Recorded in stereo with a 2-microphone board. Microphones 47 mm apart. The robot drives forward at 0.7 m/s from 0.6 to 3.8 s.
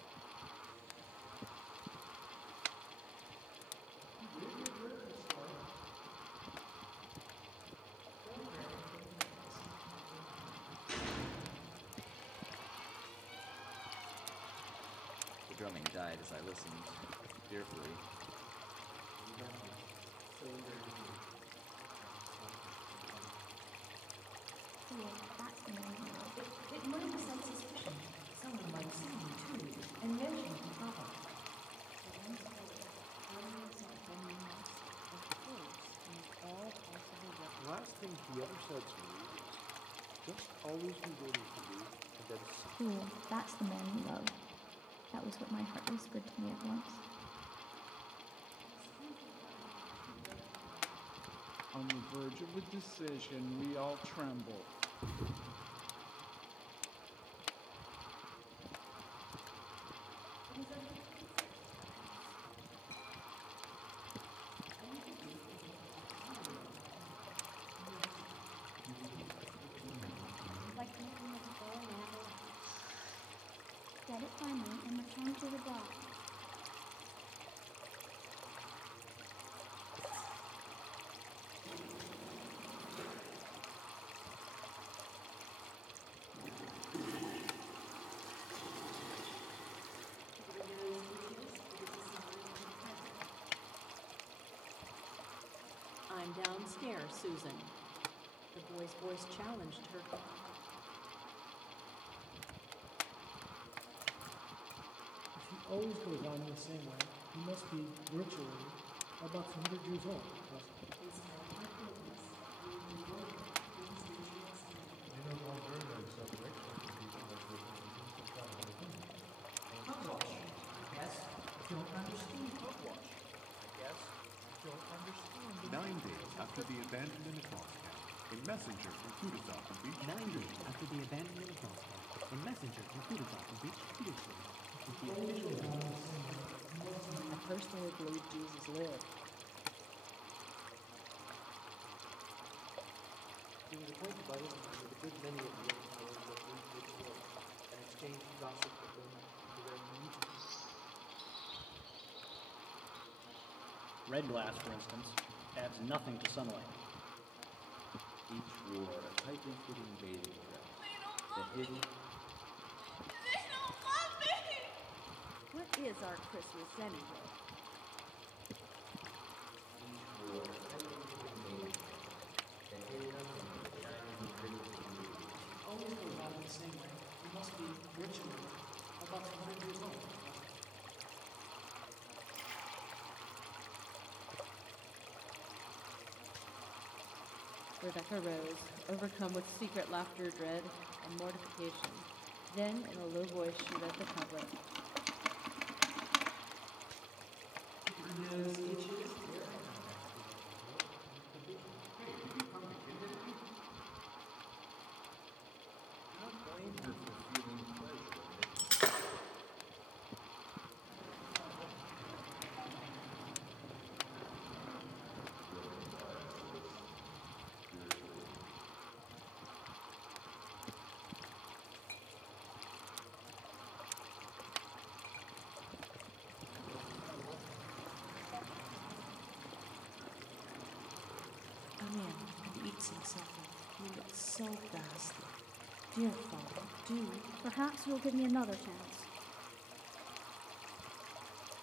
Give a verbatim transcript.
The drumming died as I listened fearfully. It might be some suspicion. Someone might see you too, and mention the problem. Last thing he ever said to me was, just always be waiting for me, and then cool, that's the man you love. That was what my heart whispered to me at once. On the verge of a decision, we all tremble. Get it finally and return to the dock. I'm downstairs, Susan. The boy's voice challenged her. Always goes on in the same way. He must be virtually about two hundred years old. You know, I'm very, very self-regular for people like this. Hogwash, I guess. Don't understand. Hogwash, I guess. Don't understand. Nine days after the abandonment of Moscow, a messenger from Kutuzov reached. Nine days after the abandonment of Moscow, a messenger from Kutuzov reached Petersburg. I personally believe Jesus lived. He was appointed by Islam with a good many of the young fellows of the British world and exchanged gossip with them for their needs. Red glass, for instance, adds nothing to sunlight. Each wore a tightly fitting bathing dress that hid. What is our Christmas anyway? Always goes on in the same way. You must be virtually about two hundred years old. Rebecca rose, overcome with secret laughter, dread, and mortification. Then, in a low voice, she read the couplet. It's so ghastly. Dear Father, do. Perhaps you'll give me another chance.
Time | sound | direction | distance
4.2 | a man speaking | centre (ahead or behind) | 8 m
8.2 | a woman speaking | 20° left (ahead or behind) | 8 m
10.9 | a door slam | 25° left (ahead or behind) | 8 m
15.5 | a man speaking | 20° right (ahead or behind) | 0.8 m
19.2 | a man speaking | centre (ahead or behind) | 7 m
24.9 | a woman speaking | 30° right (ahead or behind) | 1.3 m
26.4 | a woman speaking | 35° left (ahead or behind) | 4.5 m
32.0 | a woman speaking | 60° left (ahead or behind) | 5 m
34.1 | a woman speaking | 50° right (ahead or behind) | 1.0 m
37.6 | a man speaking | 40° right (ahead or behind) | 1.0 m
42.8 | a woman speaking | 10° left (ahead or behind) | 0.8 m
48.6 | a woman speaking | 25° left (ahead or behind) | 7.5 m
51.7 | a woman speaking | 15° left (ahead or behind) | 0.5 m
55.0 | a thud | 35° right (ahead or behind) | 1.3 m
60.5 | a woman speaking | 30° left (ahead or behind) | 4 m
62.9 | a clink | 75° left (ahead or behind) | 6.5 m
64.8 | a woman speaking | 65° left (ahead or behind) | 7.5 m
68.8 | a man speaking | 20° right (ahead or behind) | 9.5 m
70.8 | a woman speaking | 5° left (ahead or behind) | 1.5 m
72.6 | tearing paper | 30° right (ahead or behind) | 4.5 m
74.1 | a woman speaking | 10° left (ahead or behind) | 1.1 m
80.0 | a squeak | 35° right (ahead or behind) | 4 m
81.6 | a drawer | 5° left (ahead or behind) | 6.5 m
86.3 | a toilet flushing | 10° left (ahead or behind) | 6 m
90.4 | a woman speaking | 70° left (ahead or behind) | 6.5 m
96.1 | a woman speaking | centre (ahead or behind) | 1.3 m
100.1 | dripping | 60° left (ahead or behind) | 1.9 m
105.4 | a man speaking | 35° right (ahead or behind) | 1.2 m
111.0 | a woman speaking | 80° left | 7 m
115.1 | a man speaking | 5° left (ahead or behind) | 3.5 m
119.9 | a man speaking | 10° left (ahead or behind) | 6.5 m
122.6 | a man speaking | 25° right (ahead or behind) | 1.8 m
125.6 | a man speaking | 50° right (ahead or behind) | 1.1 m
130.0 | a man speaking | 10° right (ahead or behind) | 0.8 m
134.7 | a man speaking | 70° left (ahead or behind) | 5 m
137.3 | a woman speaking | 20° left (ahead or behind) | 0.6 m
143.7 | a man speaking | 15° right (ahead or behind) | 2 m
150.3 | a bird | 20° left (ahead or behind) | 9.5 m
154.1 | a man speaking | 35° right (ahead or behind) | 1.0 m
158.3 | a man speaking | 20° left (ahead or behind) | 1.3 m
160.8 | crying | 10° left (ahead or behind) | 1.4 m
165.5 | a woman speaking | 35° left (ahead or behind) | 0.7 m
169.8 | a man speaking | 20° left (ahead or behind) | 8 m
175.3 | a man speaking | 15° left (ahead or behind) | 3.5 m
182.3 | a splash | 25° left (ahead or behind) | 3 m
187.8 | a woman speaking | 35° left (ahead or behind) | 0.7 m
193.6 | typing on a keyboard | 5° right (ahead or behind) | 0.7 m
197.9 | a woman speaking | 20° left (ahead or behind) | 7 m
199.2 | a man speaking | 75° left (ahead or behind) | 8 m
202.0 | a man speaking | 75° left (ahead or behind) | 6.5 m
206.1 | a man speaking | 35° right (ahead or behind) | 2 m
208.6 | breaking glass | 20° left (ahead or behind) | 2.5 m
210.8 | footsteps | centre (ahead or behind) | 4.5 m
215.4 | a man speaking | 35° left (ahead or behind) | 10 m
221.9 | a clink | 55° left (ahead or behind) | 0.7 m
226.5 | footsteps | 20° left (ahead or behind) | 1.4 m
231.8 | a woman speaking | 15° left (ahead or behind) | 1.0 m
237.4 | a woman speaking | 25° right (ahead or behind) | 0.6 m